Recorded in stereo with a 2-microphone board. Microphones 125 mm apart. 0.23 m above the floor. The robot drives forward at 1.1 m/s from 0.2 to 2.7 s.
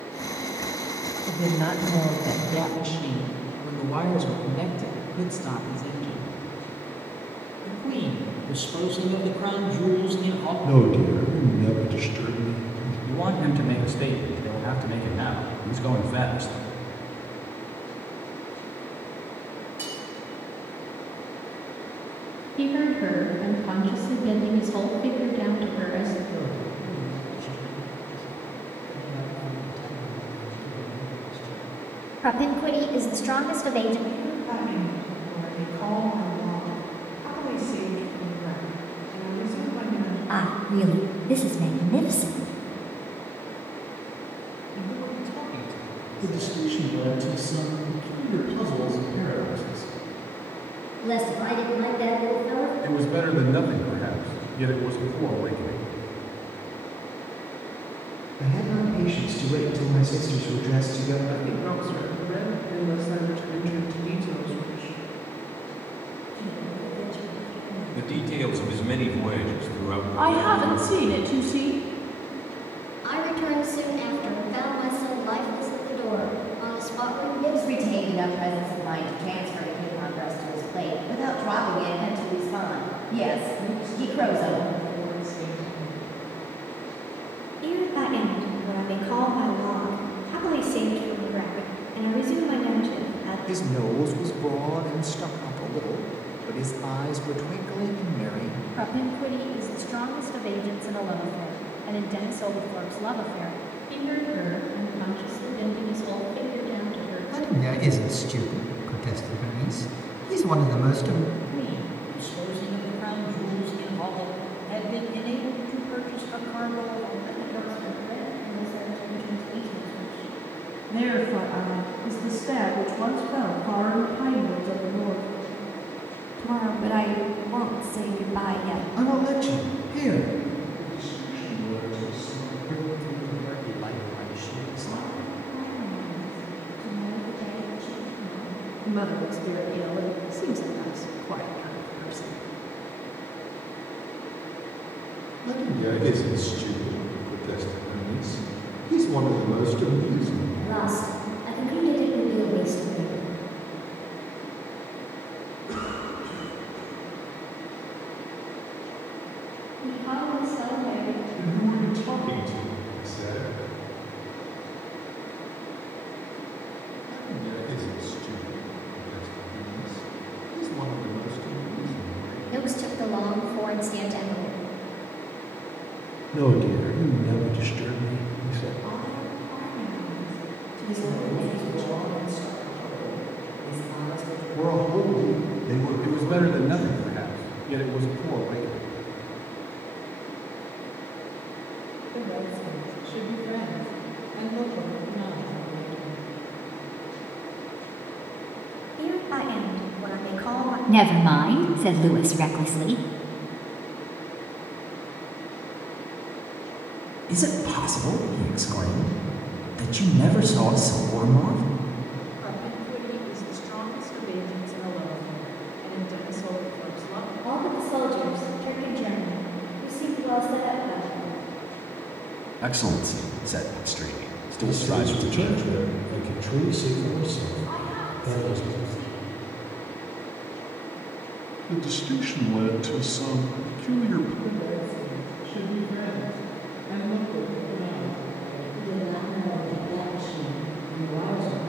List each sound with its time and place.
1.3 s a woman speaking: 15° left (ahead or behind), 0.9 m; by 6.3 s 10° left (ahead or behind), 1.6 m
7.7 s a man speaking: 50° right (ahead or behind), 1.7 m
10.6 s a man speaking: 5° left (ahead or behind), 1.8 m
13.1 s a man speaking: 20° right (ahead or behind), 1.6 m
19.8 s cutlery clinking: 20° right (ahead or behind), 3 m
22.6 s a woman speaking: 5° right (ahead or behind), 1.8 m
26.3 s a man speaking: 35° right (ahead or behind), 2 m
32.2 s a woman speaking: 20° left (ahead or behind), 1.0 m
34.1 s a woman speaking: 20° left (ahead or behind), 4 m
40.3 s a woman speaking: 15° left (ahead or behind), 1.0 m
44.8 s a man speaking: 40° left (ahead or behind), 3.5 m
46.2 s a man speaking: 60° right (ahead or behind), 3 m
51.0 s a woman speaking: 35° left (ahead or behind), 3.5 m
52.8 s a man speaking: 20° right (ahead or behind), 1.4 m
58.4 s a man speaking: 10° left (ahead or behind), 2 m
61.3 s a woman speaking: 10° left (ahead or behind), 4 m
66.3 s a woman speaking: 55° right (ahead or behind), 2.5 m
67.9 s a man speaking: 5° left (ahead or behind), 2 m
70.2 s a woman speaking: 20° right (ahead or behind), 0.9 m
73.0 s a woman speaking: 35° left (ahead or behind), 2.5 m
77.4 s a woman speaking: 5° right (ahead or behind), 1.6 m
83.6 s a woman speaking: 15° right (ahead or behind), 4 m
87.6 s a woman speaking: 40° right (ahead or behind), 3.5 m
93.5 s a man speaking: centre (ahead or behind), 1.0 m
98.8 s a woman speaking: 15° right (ahead or behind), 1.2 m
103.9 s a woman speaking: 65° right (ahead or behind), 3 m
107.3 s a man speaking: centre (ahead or behind), 1.4 m
111.3 s a man speaking: 15° left (ahead or behind), 1.2 m
117.2 s a woman speaking: 30° right (ahead or behind), 3 m
120.9 s a woman speaking: 20° right (ahead or behind), 1.6 m
126.4 s a woman speaking: 15° right (ahead or behind), 1.4 m
129.0 s a man speaking: 5° left (ahead or behind), 1.6 m
130.8 s a man speaking: 5° right (ahead or behind), 3.5 m
132.7 s a man speaking: 30° left (ahead or behind), 1.0 m
134.8 s a woman speaking: 30° right (ahead or behind), 3 m
138.8 s a woman speaking: 25° right (ahead or behind), 1.9 m
145.4 s a man speaking: 50° right (ahead or behind), 2.5 m
150.6 s a woman speaking: 30° left (ahead or behind), 4.5 m
155.7 s a cough: 10° left (ahead or behind), 2.5 m
159.8 s a woman speaking: 40° right (ahead or behind), 2.5 m
161.4 s a man speaking: 45° right (ahead or behind), 3.5 m
167.1 s a man speaking: 40° right (ahead or behind), 1.8 m
172.5 s a woman speaking: 20° left (ahead or behind), 1.7 m
176.3 s a man speaking: 20° left (ahead or behind), 1.3 m
178.8 s a woman speaking: 5° right (ahead or behind), 4 m
180.9 s a man speaking: 35° right (ahead or behind), 4.5 m
184.6 s a man speaking: 10° left (ahead or behind), 1.8 m
186.0 s a man speaking: 20° right (ahead or behind), 1.1 m
192.1 s a woman speaking: 55° right (ahead or behind), 3.5 m
199.0 s a woman speaking: 20° right (ahead or behind), 1.2 m
200.9 s a woman speaking: 15° right (ahead or behind), 1.0 m
207.3 s a man speaking: 20° right (ahead or behind), 1.3 m
212.4 s a woman speaking: 25° left (ahead or behind), 2 m
217.4 s a woman speaking: 35° right (ahead or behind), 4 m
222.6 s a man speaking: 15° right (ahead or behind), 1.0 m
224.6 s a man speaking: 50° right (ahead or behind), 2.5 m
227.6 s a woman speaking: 30° left (ahead or behind), 2.0 m
231.7 s a man speaking: 5° left (ahead or behind), 1.1 m
234.4 s a woman speaking: 35° right (ahead or behind), 2 m
238.8 s a woman speaking: 45° right (ahead or behind), 3.5 m